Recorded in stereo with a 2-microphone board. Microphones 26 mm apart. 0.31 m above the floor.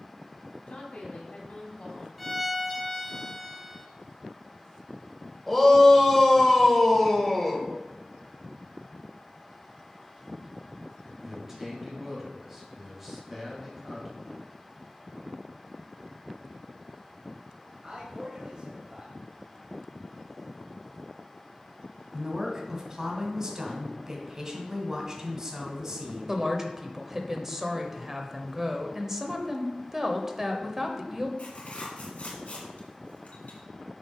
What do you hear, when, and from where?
0.7 s a woman speaking: 60° left (ahead or behind), 2.5 m; by 2.1 s 45° left (ahead or behind), 2.5 m
2.2 s a violin: centre (ahead or behind), 1.0 m
5.5 s a shout: 10° left (ahead or behind), 1.3 m
11.2 s a man speaking: 10° right (ahead or behind), 2 m
17.8 s a man speaking: 40° right (ahead or behind), 1.6 m
22.1 s a woman speaking: 25° right (ahead or behind), 1.8 m
26.3 s a woman speaking: 15° right (ahead or behind), 0.8 m
31.4 s tearing paper: 65° left (ahead or behind), 2 m